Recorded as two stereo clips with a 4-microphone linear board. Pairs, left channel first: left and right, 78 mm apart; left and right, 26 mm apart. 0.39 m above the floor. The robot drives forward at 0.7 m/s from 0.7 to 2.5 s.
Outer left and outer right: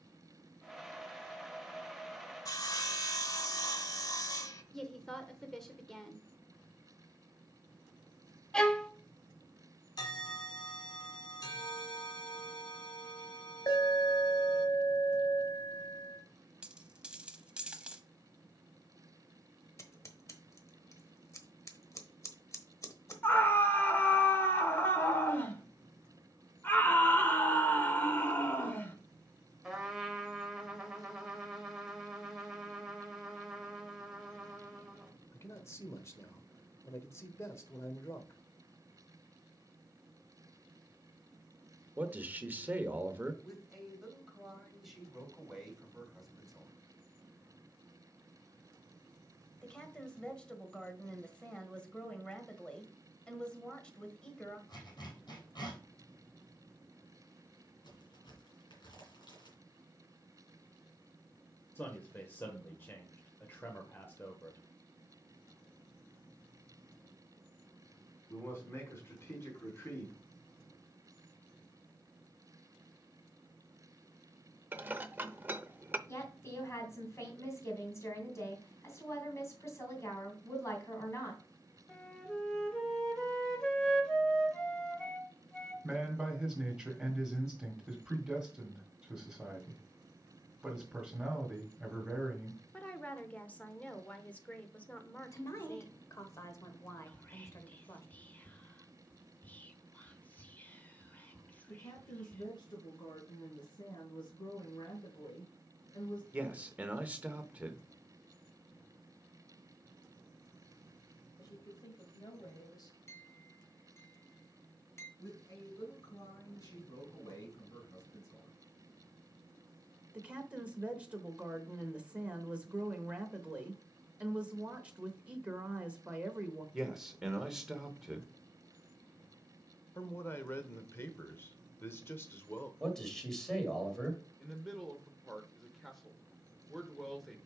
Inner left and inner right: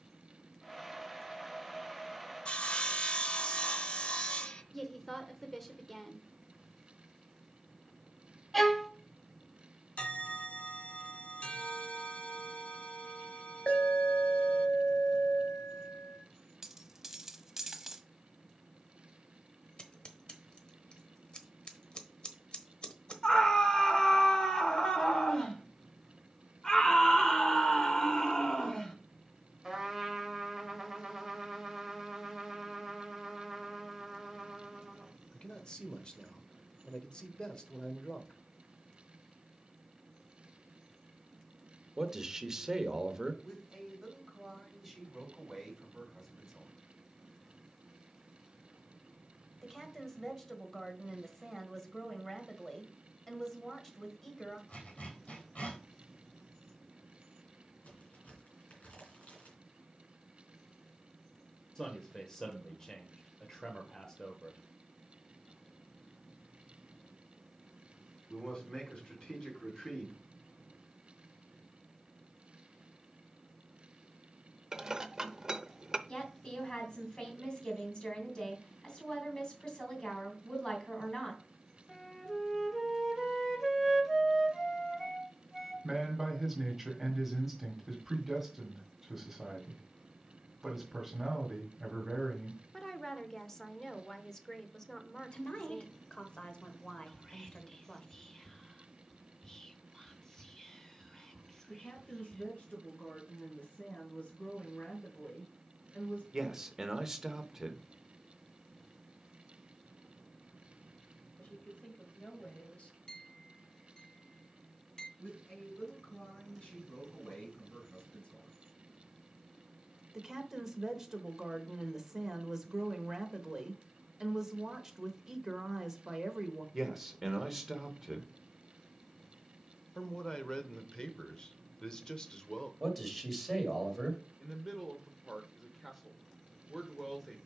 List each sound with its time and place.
2.5 s sawing: 50° left (ahead or behind), 0.7 m
4.7 s a woman speaking: 5° left (ahead or behind), 0.9 m
8.5 s a violin: 10° left (ahead or behind), 0.5 m
10.0 s a bell: 60° left (ahead or behind), 1.3 m
13.7 s an alarm: 50° left (ahead or behind), 2.5 m
16.6 s a dropped coin: 15° right (ahead or behind), 0.7 m
19.8 s scissors: 45° left (ahead or behind), 1.1 m
23.2 s a scream: 25° left (ahead or behind), 1.2 m
29.6 s a trumpet: 10° right (ahead or behind), 1.5 m
35.3 s a man speaking: 35° left (ahead or behind), 1.1 m
42.0 s a man speaking: 25° right (ahead or behind), 0.9 m
43.4 s a man speaking: 5° right (ahead or behind), 2.5 m
49.6 s a woman speaking: 10° left (ahead or behind), 1.5 m
54.7 s a zipper: 60° left (ahead or behind), 3.5 m
57.8 s a crack: 75° left (ahead or behind), 2.5 m
61.8 s a man speaking: 30° left (ahead or behind), 1.1 m
68.3 s a man speaking: 30° left (ahead or behind), 4 m
74.7 s dishes clattering: 25° right (ahead or behind), 0.6 m
76.1 s a woman speaking: 40° left (ahead or behind), 2.5 m
81.9 s a flute: 10° left (ahead or behind), 1.7 m
85.8 s a man speaking: 10° right (ahead or behind), 1.7 m
92.7 s a woman speaking: 20° left (ahead or behind), 0.8 m
95.3 s a woman speaking: 40° left (ahead or behind), 1.2 m
97.1 s whispering: 20° left (ahead or behind), 1.0 m
101.7 s a woman speaking: 70° left (ahead or behind), 3 m
106.3 s a man speaking: 20° right (ahead or behind), 0.8 m
111.4 s a woman speaking: 60° left (ahead or behind), 2.5 m
113.1 s a clink: 35° left (ahead or behind), 2.5 m
115.2 s a man speaking: 50° left (ahead or behind), 4 m
120.1 s a woman speaking: 15° right (ahead or behind), 1.0 m
126.7 s a man speaking: 5° right (ahead or behind), 0.9 m
129.9 s a man speaking: 30° left (ahead or behind), 0.9 m
132.8 s a man speaking: 5° left (ahead or behind), 1.9 m
134.4 s a man speaking: 5° left (ahead or behind), 0.9 m